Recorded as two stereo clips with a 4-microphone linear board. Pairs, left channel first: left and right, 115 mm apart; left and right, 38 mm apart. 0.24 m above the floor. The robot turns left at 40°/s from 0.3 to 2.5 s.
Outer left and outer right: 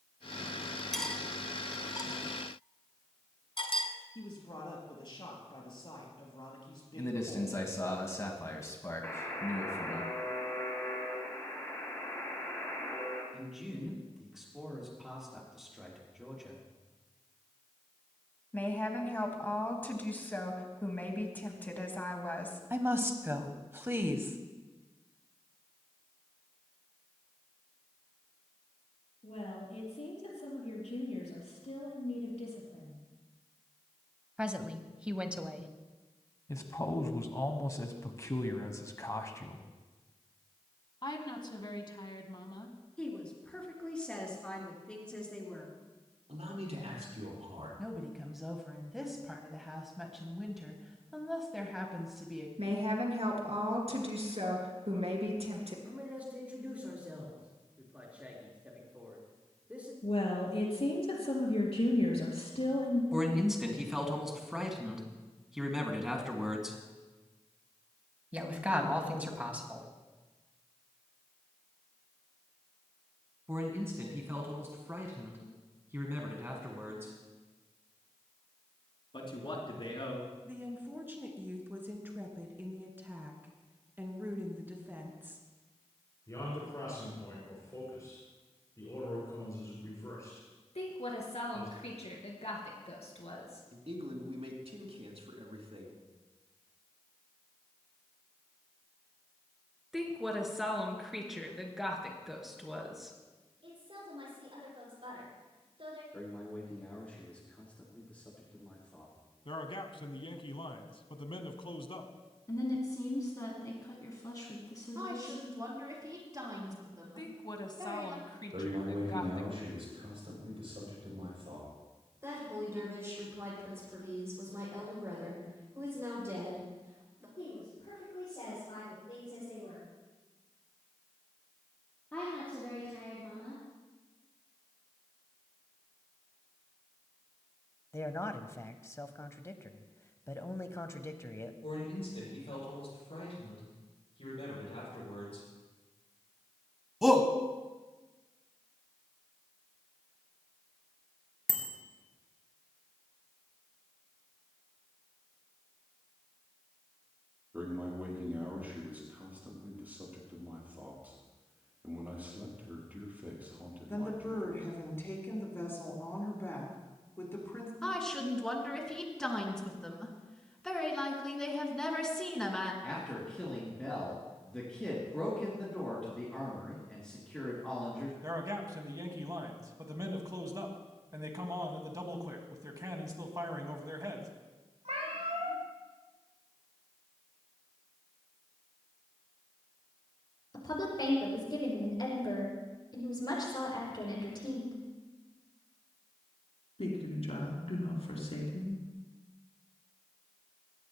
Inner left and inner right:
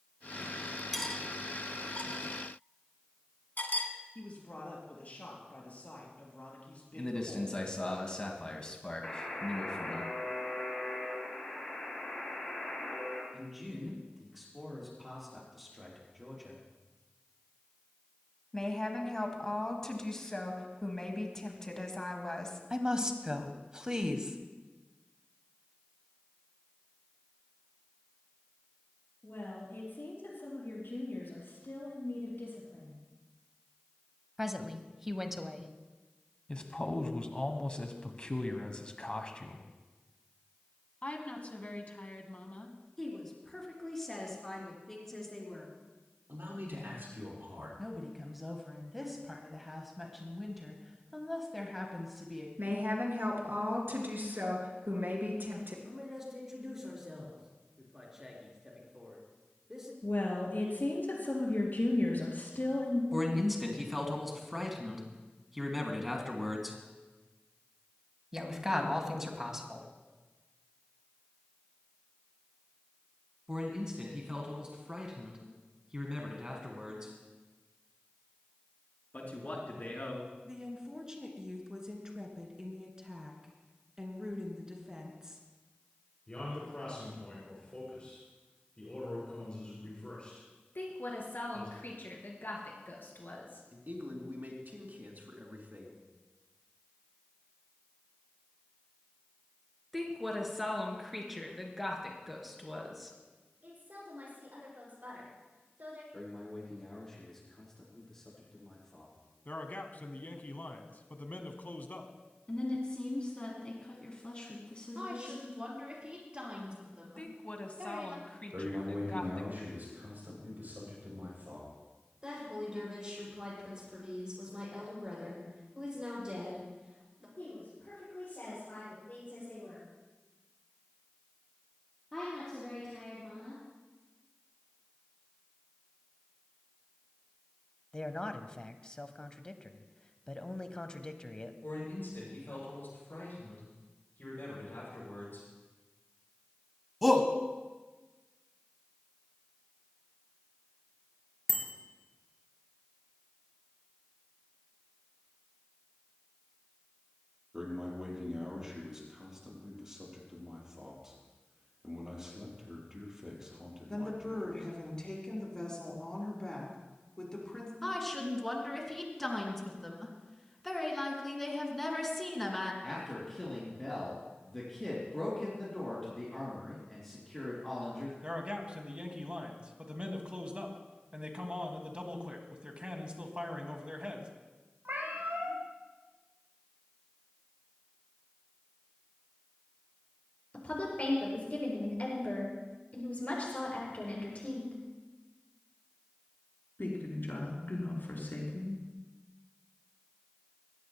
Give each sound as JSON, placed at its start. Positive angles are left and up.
{"t": 0.9, "sound": "cutlery clinking", "side_deg": 0, "distance_m": 1.2}
{"t": 4.2, "sound": "a man speaking", "side_deg": 45, "distance_m": 4.5}
{"t": 7.0, "sound": "a man speaking", "side_deg": 25, "distance_m": 1.9}
{"t": 9.0, "sound": "a buzzer", "side_deg": 20, "distance_m": 3.5}
{"t": 13.3, "sound": "a man speaking", "side_deg": -5, "distance_m": 5.5}
{"t": 18.5, "sound": "a woman speaking", "side_deg": 15, "distance_m": 1.8}
{"t": 22.7, "sound": "a woman speaking", "side_deg": -20, "distance_m": 1.3}
{"t": 29.2, "sound": "a woman speaking", "side_deg": 80, "distance_m": 5.0}
{"t": 34.4, "sound": "a woman speaking", "side_deg": -10, "distance_m": 1.0}
{"t": 36.5, "sound": "a man speaking", "side_deg": 30, "distance_m": 1.4}
{"t": 41.0, "sound": "a woman speaking", "side_deg": 40, "distance_m": 1.9}
{"t": 43.0, "sound": "a woman speaking", "side_deg": 10, "distance_m": 4.0}
{"t": 46.3, "sound": "a man speaking", "side_deg": -80, "distance_m": 6.5}
{"t": 47.8, "sound": "a woman speaking", "side_deg": 0, "distance_m": 1.5}
{"t": 52.6, "sound": "a woman speaking", "side_deg": -65, "distance_m": 3.0}
{"t": 55.9, "sound": "a man speaking", "side_deg": -10, "distance_m": 4.5}
{"t": 60.0, "sound": "a woman speaking", "side_deg": 60, "distance_m": 4.0}
{"t": 63.1, "sound": "a man speaking", "side_deg": -5, "distance_m": 2.5}
{"t": 68.3, "sound": "a man speaking", "side_deg": -15, "distance_m": 2.0}
{"t": 73.5, "sound": "a man speaking", "side_deg": -20, "distance_m": 2.0}
{"t": 79.1, "sound": "a man speaking", "side_deg": 50, "distance_m": 3.5}
{"t": 80.5, "sound": "a woman speaking", "side_deg": -20, "distance_m": 3.0}
{"t": 86.3, "sound": "a man speaking", "side_deg": 30, "distance_m": 5.5}
{"t": 90.8, "sound": "a woman speaking", "side_deg": 70, "distance_m": 3.0}
{"t": 93.7, "sound": "a man speaking", "side_deg": -60, "distance_m": 3.0}
{"t": 99.9, "sound": "a woman speaking", "side_deg": 0, "distance_m": 3.0}
{"t": 103.6, "sound": "a woman speaking", "side_deg": -55, "distance_m": 8.5}
{"t": 106.1, "sound": "a man speaking", "side_deg": 10, "distance_m": 8.0}
{"t": 109.5, "sound": "a man speaking", "side_deg": 50, "distance_m": 1.4}
{"t": 112.5, "sound": "a woman speaking", "side_deg": 30, "distance_m": 2.0}
{"t": 115.0, "sound": "a woman speaking", "side_deg": -30, "distance_m": 5.0}
{"t": 117.2, "sound": "a woman speaking", "side_deg": 40, "distance_m": 1.8}
{"t": 118.5, "sound": "a man speaking", "side_deg": -55, "distance_m": 8.5}
{"t": 122.2, "sound": "a woman speaking", "side_deg": -20, "distance_m": 9.0}
{"t": 127.4, "sound": "a woman speaking", "side_deg": 45, "distance_m": 9.5}
{"t": 132.1, "sound": "a woman speaking", "side_deg": 15, "distance_m": 5.0}
{"t": 137.9, "sound": "a man speaking", "side_deg": 25, "distance_m": 1.0}
{"t": 141.6, "sound": "a man speaking", "side_deg": 60, "distance_m": 9.0}
{"t": 147.0, "sound": "a shout", "side_deg": 0, "distance_m": 1.4}
{"t": 151.5, "sound": "a bicycle bell", "side_deg": 0, "distance_m": 3.0}
{"t": 157.5, "sound": "a man speaking", "side_deg": -15, "distance_m": 5.5}
{"t": 163.9, "sound": "a woman speaking", "side_deg": 20, "distance_m": 4.5}
{"t": 167.8, "sound": "a woman speaking", "side_deg": 5, "distance_m": 3.0}
{"t": 172.8, "sound": "a man speaking", "side_deg": 10, "distance_m": 3.5}
{"t": 178.2, "sound": "a man speaking", "side_deg": -30, "distance_m": 1.9}
{"t": 184.8, "sound": "a cat meowing", "side_deg": -75, "distance_m": 6.0}
{"t": 190.5, "sound": "a woman speaking", "side_deg": 40, "distance_m": 5.5}
{"t": 196.8, "sound": "a man speaking", "side_deg": 65, "distance_m": 4.0}